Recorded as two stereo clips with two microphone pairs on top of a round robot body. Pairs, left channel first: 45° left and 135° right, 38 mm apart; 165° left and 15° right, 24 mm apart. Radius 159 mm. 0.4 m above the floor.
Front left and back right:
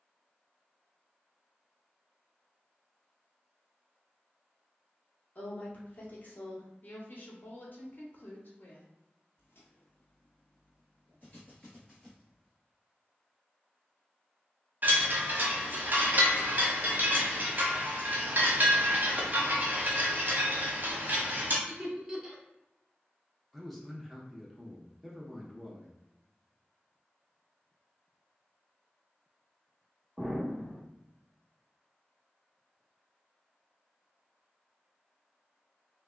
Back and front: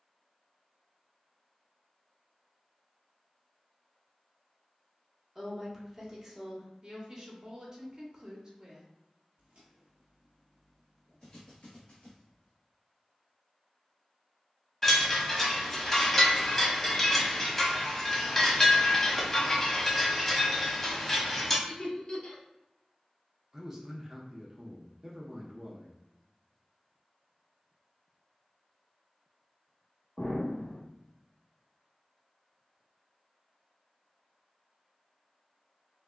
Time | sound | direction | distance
5.3 | a woman speaking | 50° left | 1.4 m
6.8 | a woman speaking | 35° left | 1.3 m
9.4 | footsteps | 15° left | 0.9 m
14.8 | a chime | 125° right | 1.0 m
21.7 | laughter | 160° left | 1.1 m
23.5 | a man speaking | 25° right | 0.9 m
30.2 | an explosion | 140° left | 1.3 m